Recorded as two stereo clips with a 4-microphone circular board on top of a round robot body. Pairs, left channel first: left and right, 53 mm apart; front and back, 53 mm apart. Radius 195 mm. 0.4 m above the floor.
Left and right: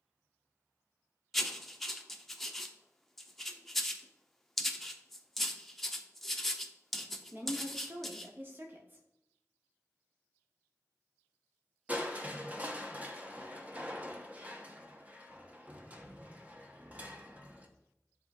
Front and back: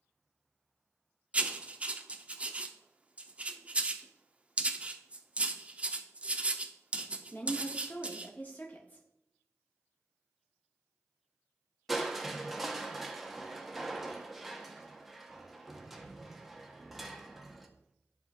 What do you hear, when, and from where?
1.3 s writing: 170° left, 0.9 m
7.3 s a woman speaking: 50° right, 1.1 m
11.9 s crushing: 95° right, 1.2 m